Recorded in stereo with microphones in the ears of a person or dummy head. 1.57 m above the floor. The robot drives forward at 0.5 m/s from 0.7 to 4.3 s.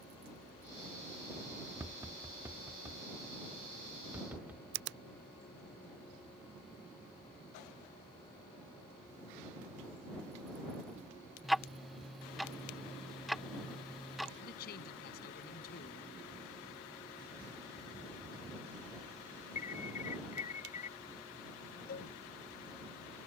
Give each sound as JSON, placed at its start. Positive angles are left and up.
{"t": 1.8, "sound": "tapping", "side_deg": -10}
{"t": 4.7, "sound": "a finger snap", "side_deg": -65}
{"t": 11.4, "sound": "ticking", "side_deg": 0}
{"t": 14.4, "sound": "a man speaking", "side_deg": 55}
{"t": 19.6, "sound": "an alarm", "side_deg": 45}
{"t": 21.9, "sound": "a cowbell", "side_deg": 50}